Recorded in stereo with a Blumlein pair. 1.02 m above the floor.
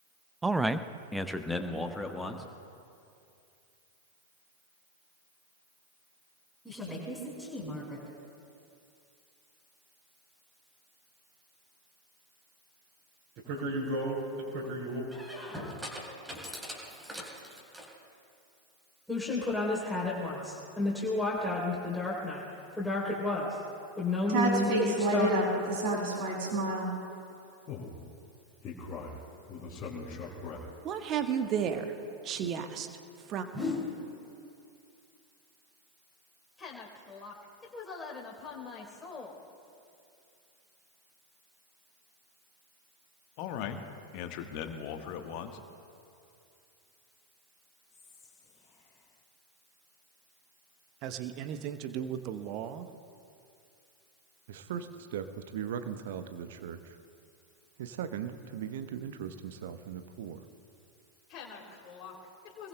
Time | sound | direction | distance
0.4 | a man speaking | 10° right | 0.6 m
6.7 | a woman speaking | 5° left | 5 m
13.4 | a man speaking | 45° right | 7 m
15.1 | a squeak | 10° right | 4.5 m
19.1 | a woman speaking | 5° left | 3.5 m
24.3 | a woman speaking | 45° right | 7 m
27.7 | a man speaking | 30° left | 3.5 m
30.9 | a woman speaking | 35° right | 1.2 m
33.5 | a whoosh | straight ahead | 2.5 m
36.6 | a woman speaking | 15° left | 3.5 m
43.4 | a man speaking | 45° left | 1.3 m
47.9 | whispering | 25° left | 0.9 m
51.0 | a man speaking | 40° right | 0.9 m
54.5 | a man speaking | 55° right | 0.9 m
61.3 | a woman speaking | 35° left | 3 m